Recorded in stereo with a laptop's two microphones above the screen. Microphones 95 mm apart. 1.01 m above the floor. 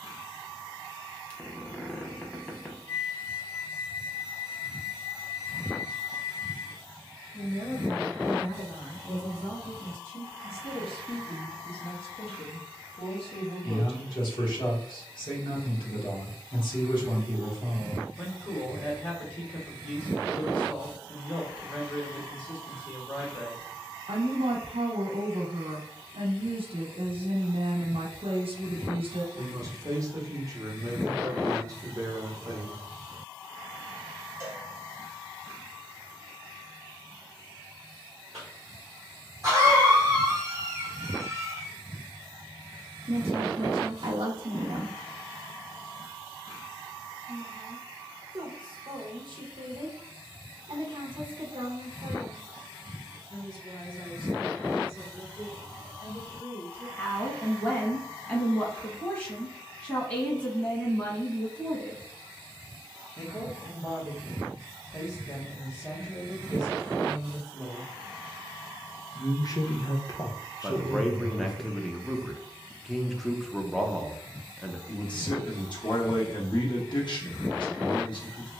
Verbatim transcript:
The narrative of Babylon was exalted as chief instead of speaking his next question. Yeah, just for shucks. Say nothing to the dog, and see which one he will follow. When cool, add half a teacup of yeast, a little salt, and milk to render it the consistency of rye bread. I knew my power over her, and used it as any man in my place would have used it. We must face the future and make our plans to bear our faith. I loved him more. Mm-hmm. Don't scold, she pleaded, and the Countess could down her first. I was wise, I was wise, and agreed to how and when and in what proportion shall aids of men and money be afforded. Pickle and barbecue, place them in the center of the crisp on the floor. You should have taught. By the bravery and activity of Rupert, King's troops were brought off, and he would sit in the twilight and read a dictionary as long as he could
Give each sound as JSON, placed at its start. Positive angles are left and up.
{"t": 1.3, "sound": "a squeak", "side_deg": 20, "distance_m": 1.0}
{"t": 2.9, "sound": "a flute", "side_deg": 35, "distance_m": 1.6}
{"t": 7.3, "sound": "a woman speaking", "side_deg": 50, "distance_m": 1.2}
{"t": 10.4, "sound": "a woman speaking", "side_deg": 70, "distance_m": 1.3}
{"t": 13.6, "sound": "a man speaking", "side_deg": 55, "distance_m": 1.3}
{"t": 18.2, "sound": "a man speaking", "side_deg": 55, "distance_m": 1.9}
{"t": 24.1, "sound": "a woman speaking", "side_deg": -70, "distance_m": 1.0}
{"t": 29.3, "sound": "a man speaking", "side_deg": -40, "distance_m": 0.9}
{"t": 34.4, "sound": "a cowbell", "side_deg": -25, "distance_m": 1.2}
{"t": 38.3, "sound": "a cough", "side_deg": 0, "distance_m": 1.3}
{"t": 43.1, "sound": "a woman speaking", "side_deg": -70, "distance_m": 0.6}
{"t": 47.3, "sound": "a woman speaking", "side_deg": -55, "distance_m": 0.7}
{"t": 53.3, "sound": "a woman speaking", "side_deg": 60, "distance_m": 1.8}
{"t": 57.0, "sound": "a woman speaking", "side_deg": 15, "distance_m": 1.0}
{"t": 63.2, "sound": "a woman speaking", "side_deg": 40, "distance_m": 1.1}
{"t": 69.2, "sound": "a man speaking", "side_deg": 40, "distance_m": 0.5}
{"t": 70.6, "sound": "a man speaking", "side_deg": 0, "distance_m": 0.6}
{"t": 74.9, "sound": "a man speaking", "side_deg": 55, "distance_m": 1.2}